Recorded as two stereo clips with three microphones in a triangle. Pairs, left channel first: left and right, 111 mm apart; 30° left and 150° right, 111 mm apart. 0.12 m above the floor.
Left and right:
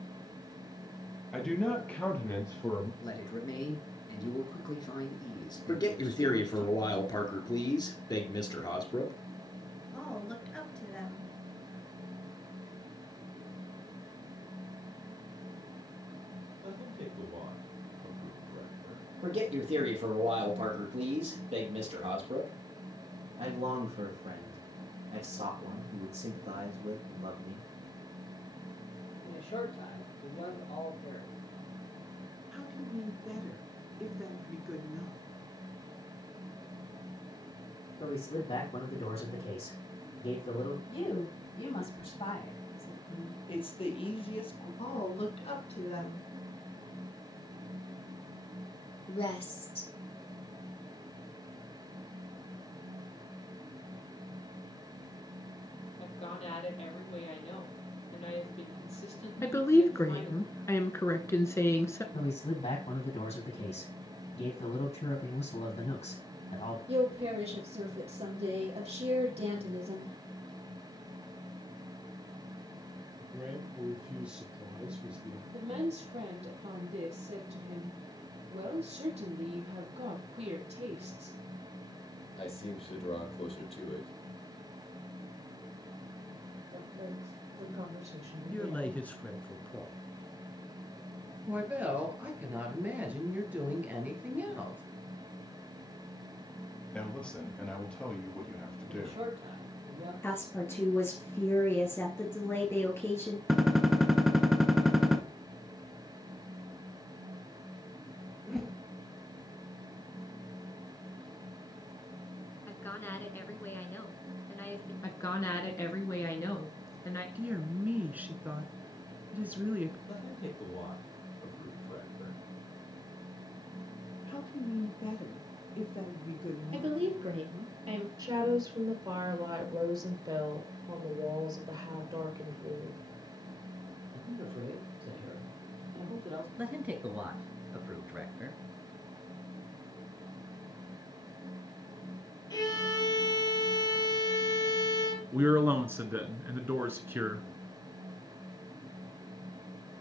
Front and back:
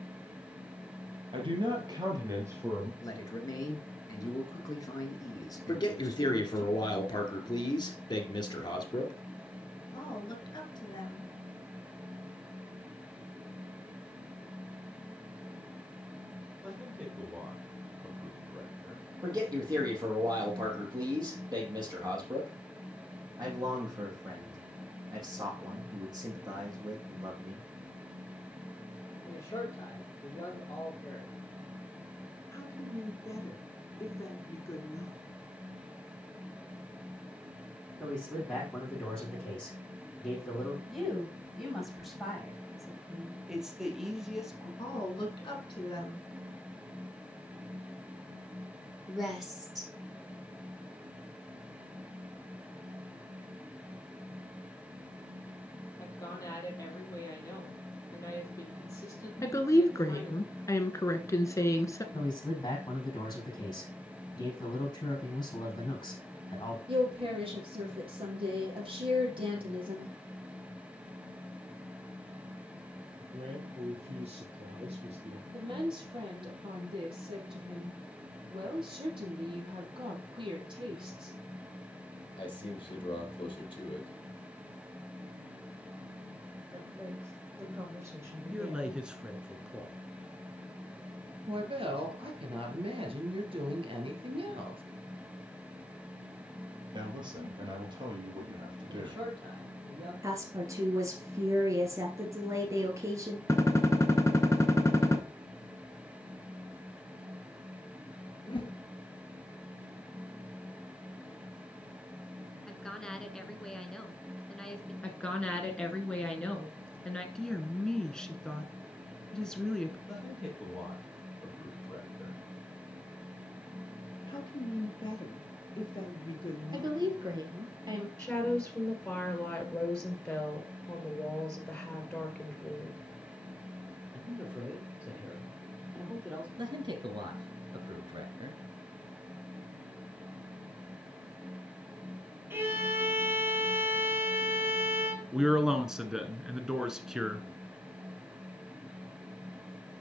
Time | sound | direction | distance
1.3 | a man speaking | straight behind | 3 m
3.0 | a man speaking | 65° left | 1.7 m
5.7 | a man speaking | 60° left | 2 m
9.9 | a woman speaking | 10° left | 2 m
16.6 | a man speaking | 75° right | 3.5 m
19.2 | a man speaking | 95° right | 4 m
23.4 | a man speaking | 95° right | 4.5 m
29.2 | a man speaking | 90° left | 5 m
32.5 | a woman speaking | 5° right | 1.9 m
38.0 | a man speaking | 115° left | 6 m
40.9 | a woman speaking | 120° left | 6.5 m
43.5 | a woman speaking | 125° left | 2.5 m
44.8 | a woman speaking | 75° left | 4.5 m
49.1 | a woman speaking | 120° left | 5.5 m
56.0 | a woman speaking | 85° left | 3.5 m
59.4 | a woman speaking | 55° left | 1.2 m
62.1 | a man speaking | 80° left | 6 m
66.9 | a woman speaking | 110° right | 4 m
73.2 | a man speaking | 160° right | 3 m
75.5 | a woman speaking | 110° right | 3.5 m
82.4 | a man speaking | 70° left | 3.5 m
86.7 | a woman speaking | 85° right | 5.5 m
88.5 | a man speaking | 140° left | 1.1 m
91.5 | a woman speaking | 160° right | 2.5 m
96.9 | a man speaking | 170° left | 3 m
98.9 | a man speaking | 110° right | 4 m
100.2 | a woman speaking | 155° left | 1.9 m
103.5 | a gunshot | 5° right | 1.1 m
108.5 | a whoosh | straight ahead | 1.0 m
112.7 | a woman speaking | 105° left | 1.2 m
115.0 | a woman speaking | 100° left | 1.8 m
117.3 | a woman speaking | 45° right | 1.1 m
120.1 | a man speaking | 125° left | 4.5 m
124.3 | a woman speaking | 65° left | 1.9 m
126.7 | a woman speaking | 105° right | 2.5 m
128.2 | a woman speaking | 50° right | 2 m
134.1 | a man speaking | 75° right | 3 m
136.6 | a man speaking | 160° right | 1.7 m
142.5 | a violin | 140° left | 1.3 m
145.3 | a man speaking | 75° right | 1.1 m